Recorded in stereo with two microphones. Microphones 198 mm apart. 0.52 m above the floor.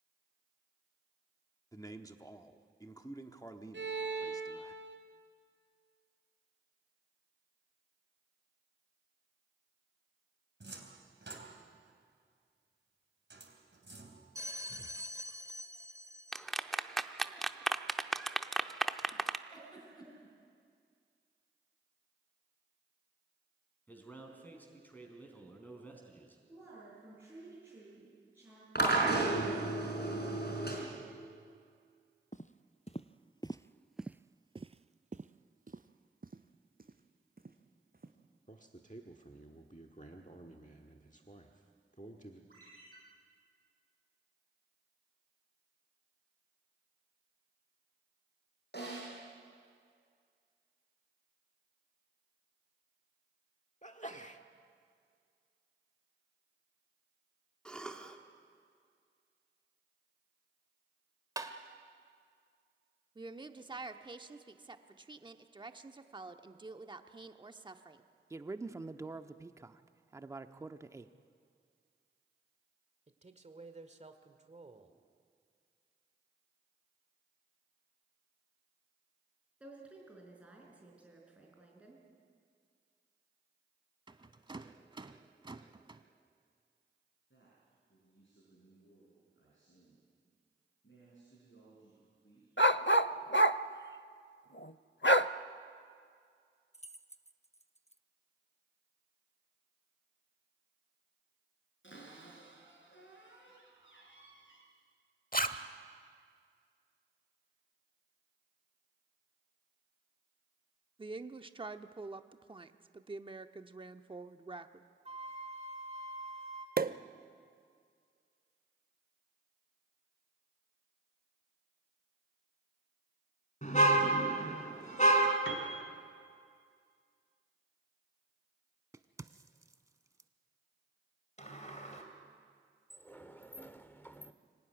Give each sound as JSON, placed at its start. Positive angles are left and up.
{"t": 1.7, "sound": "a man speaking", "side_deg": 15, "distance_m": 1.0}
{"t": 3.7, "sound": "a violin", "side_deg": -70, "distance_m": 2.0}
{"t": 10.6, "sound": "a cupboard door", "side_deg": -65, "distance_m": 3.5}
{"t": 14.3, "sound": "a bell", "side_deg": -15, "distance_m": 0.8}
{"t": 16.3, "sound": "a clap", "side_deg": 0, "distance_m": 0.7}
{"t": 19.5, "sound": "a giggle", "side_deg": 20, "distance_m": 5.5}
{"t": 23.9, "sound": "a man speaking", "side_deg": 10, "distance_m": 4.0}
{"t": 26.5, "sound": "a woman speaking", "side_deg": -10, "distance_m": 9.0}
{"t": 28.8, "sound": "a drill", "side_deg": 55, "distance_m": 5.0}
{"t": 32.3, "sound": "footsteps", "side_deg": 40, "distance_m": 1.0}
{"t": 38.5, "sound": "a man speaking", "side_deg": 40, "distance_m": 1.3}
{"t": 42.5, "sound": "a ringtone", "side_deg": -45, "distance_m": 7.5}
{"t": 48.7, "sound": "a snare drum", "side_deg": 60, "distance_m": 8.5}
{"t": 53.8, "sound": "a sneeze", "side_deg": 40, "distance_m": 1.4}
{"t": 57.6, "sound": "a cough", "side_deg": 5, "distance_m": 1.4}
{"t": 61.4, "sound": "tapping", "side_deg": -20, "distance_m": 1.5}
{"t": 63.1, "sound": "a woman speaking", "side_deg": -25, "distance_m": 1.0}
{"t": 68.3, "sound": "a man speaking", "side_deg": -15, "distance_m": 0.8}
{"t": 73.1, "sound": "a man speaking", "side_deg": -35, "distance_m": 1.7}
{"t": 79.6, "sound": "a woman speaking", "side_deg": -5, "distance_m": 5.5}
{"t": 84.1, "sound": "a rattle", "side_deg": -25, "distance_m": 1.1}
{"t": 87.3, "sound": "a man speaking", "side_deg": 75, "distance_m": 7.0}
{"t": 92.6, "sound": "a dog barking", "side_deg": 65, "distance_m": 0.6}
{"t": 96.7, "sound": "keys jangling", "side_deg": 35, "distance_m": 0.6}
{"t": 101.8, "sound": "a cupboard door", "side_deg": 75, "distance_m": 5.5}
{"t": 105.3, "sound": "a zipper", "side_deg": 45, "distance_m": 0.9}
{"t": 111.0, "sound": "a woman speaking", "side_deg": -25, "distance_m": 0.8}
{"t": 115.0, "sound": "a flute", "side_deg": -30, "distance_m": 2.0}
{"t": 116.8, "sound": "a pop", "side_deg": -50, "distance_m": 0.6}
{"t": 123.6, "sound": "a car horn", "side_deg": 40, "distance_m": 2.5}
{"t": 125.5, "sound": "a piano", "side_deg": 75, "distance_m": 3.0}
{"t": 128.9, "sound": "a crack", "side_deg": -15, "distance_m": 0.8}
{"t": 131.4, "sound": "a sliding door", "side_deg": 35, "distance_m": 2.5}
{"t": 132.9, "sound": "a sliding door", "side_deg": 10, "distance_m": 0.9}